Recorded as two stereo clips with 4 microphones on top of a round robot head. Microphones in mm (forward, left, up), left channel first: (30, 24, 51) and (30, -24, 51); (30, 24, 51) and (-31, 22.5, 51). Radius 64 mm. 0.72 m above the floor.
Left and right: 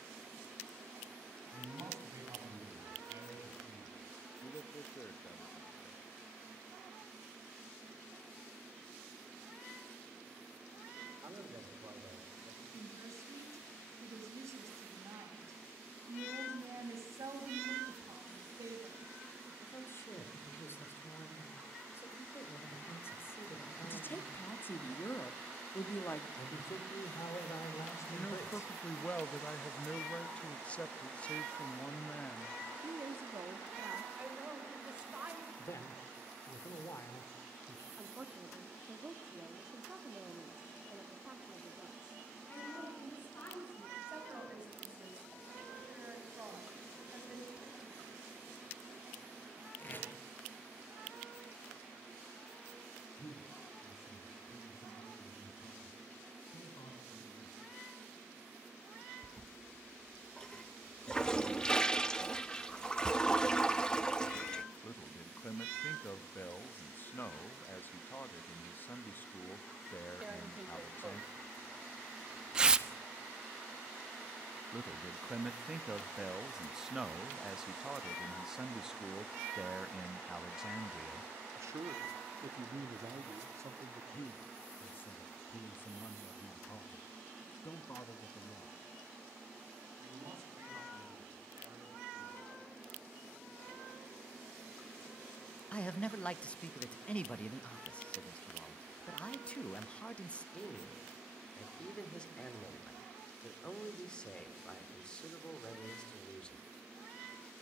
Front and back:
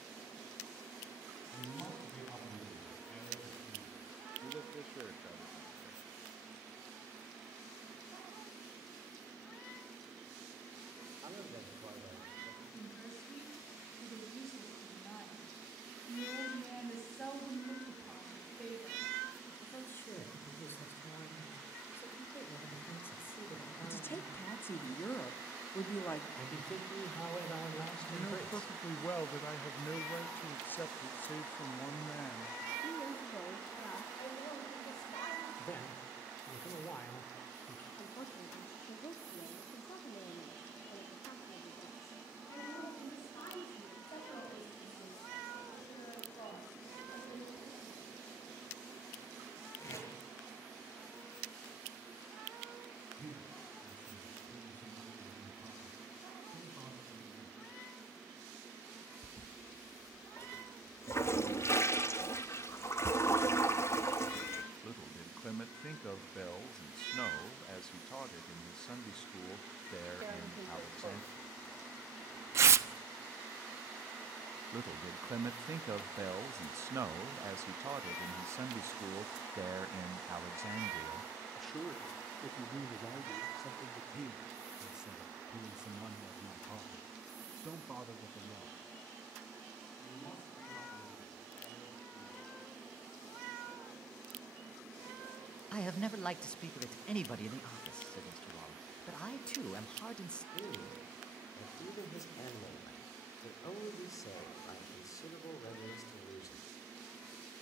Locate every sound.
1.5 s a man speaking: 80° right, 5.5 m
4.4 s a man speaking: 105° left, 0.9 m
11.2 s a man speaking: 135° right, 3 m
12.7 s a woman speaking: 65° right, 6 m
19.6 s a woman speaking: 50° left, 3 m
23.8 s a woman speaking: 50° left, 1.3 m
26.4 s a man speaking: 75° left, 2.5 m
28.1 s a man speaking: 40° left, 0.8 m
32.8 s a woman speaking: 65° right, 1.5 m
34.2 s a woman speaking: 25° right, 4 m
35.6 s a man speaking: 60° left, 1.9 m
38.0 s a woman speaking: 20° right, 1.5 m
42.5 s a woman speaking: 35° left, 9 m
44.1 s a woman speaking: 25° right, 7 m
49.8 s tape being pulled: 40° left, 6.5 m
53.2 s a man speaking: 110° left, 5 m
59.2 s a toilet flushing: 20° left, 1.2 m
64.8 s a man speaking: 75° left, 0.9 m
70.2 s tearing paper: 160° right, 1.2 m
74.7 s a man speaking: 170° right, 0.6 m
81.5 s a man speaking: 90° right, 1.0 m
84.1 s a man speaking: 105° left, 1.0 m
90.0 s a man speaking: 60° right, 7 m
95.7 s a man speaking: 55° left, 0.8 m
100.5 s a man speaking: 20° left, 2.5 m